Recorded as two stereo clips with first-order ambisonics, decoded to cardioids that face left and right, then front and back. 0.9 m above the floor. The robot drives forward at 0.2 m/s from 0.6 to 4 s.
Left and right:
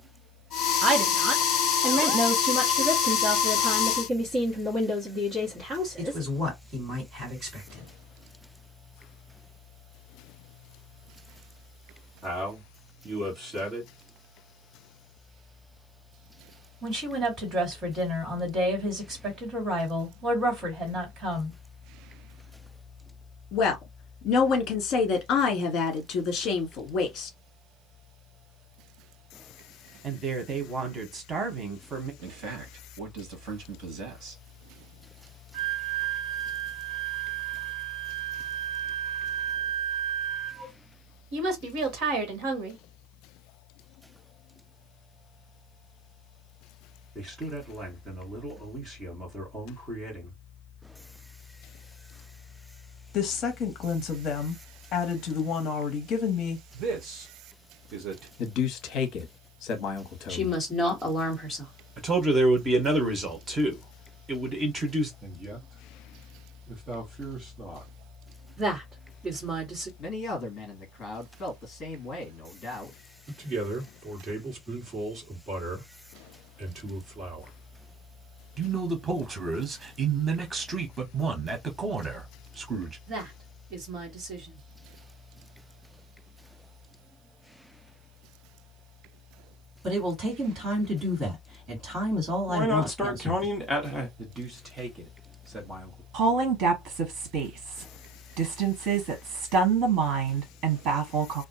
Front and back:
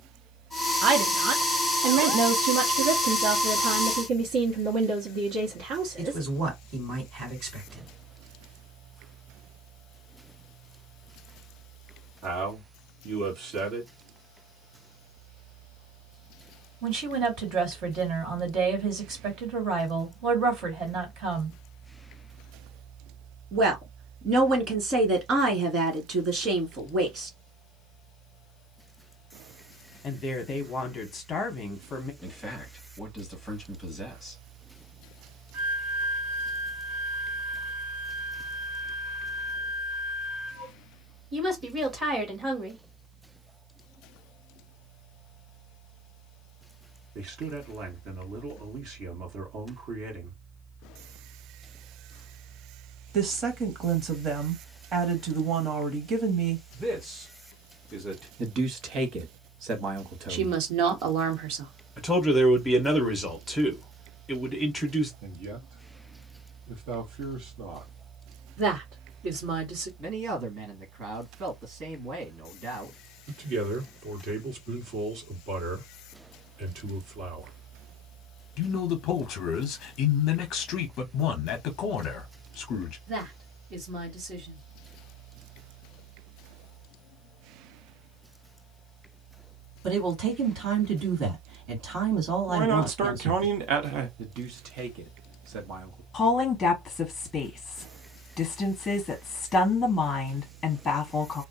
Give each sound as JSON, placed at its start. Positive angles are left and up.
{"t": 0.8, "sound": "a woman speaking", "azimuth_deg": -135, "distance_m": 0.5}
{"t": 6.0, "sound": "a man speaking", "azimuth_deg": -145, "distance_m": 1.8}
{"t": 12.2, "sound": "a man speaking", "azimuth_deg": -145, "distance_m": 1.4}
{"t": 16.8, "sound": "a woman speaking", "azimuth_deg": -150, "distance_m": 1.8}
{"t": 23.5, "sound": "a woman speaking", "azimuth_deg": 130, "distance_m": 1.1}
{"t": 30.0, "sound": "a woman speaking", "azimuth_deg": -45, "distance_m": 0.8}
{"t": 32.2, "sound": "a man speaking", "azimuth_deg": -90, "distance_m": 1.1}
{"t": 35.5, "sound": "a flute", "azimuth_deg": -150, "distance_m": 1.1}
{"t": 41.3, "sound": "a woman speaking", "azimuth_deg": -105, "distance_m": 1.2}
{"t": 47.1, "sound": "a man speaking", "azimuth_deg": -165, "distance_m": 1.3}
{"t": 53.1, "sound": "a woman speaking", "azimuth_deg": 130, "distance_m": 0.8}
{"t": 56.7, "sound": "a man speaking", "azimuth_deg": -95, "distance_m": 0.7}
{"t": 58.4, "sound": "a man speaking", "azimuth_deg": 130, "distance_m": 0.8}
{"t": 60.3, "sound": "a woman speaking", "azimuth_deg": 170, "distance_m": 1.0}
{"t": 62.0, "sound": "a man speaking", "azimuth_deg": -75, "distance_m": 0.7}
{"t": 65.2, "sound": "a man speaking", "azimuth_deg": -155, "distance_m": 0.8}
{"t": 68.6, "sound": "a woman speaking", "azimuth_deg": -155, "distance_m": 1.4}
{"t": 70.0, "sound": "a man speaking", "azimuth_deg": 145, "distance_m": 1.4}
{"t": 73.3, "sound": "a man speaking", "azimuth_deg": -150, "distance_m": 1.4}
{"t": 78.6, "sound": "a man speaking", "azimuth_deg": -25, "distance_m": 0.6}
{"t": 83.1, "sound": "a woman speaking", "azimuth_deg": -130, "distance_m": 1.3}
{"t": 89.8, "sound": "a woman speaking", "azimuth_deg": -150, "distance_m": 1.9}
{"t": 92.5, "sound": "a man speaking", "azimuth_deg": 175, "distance_m": 0.9}
{"t": 94.2, "sound": "a man speaking", "azimuth_deg": -160, "distance_m": 0.8}
{"t": 96.1, "sound": "a woman speaking", "azimuth_deg": -70, "distance_m": 0.8}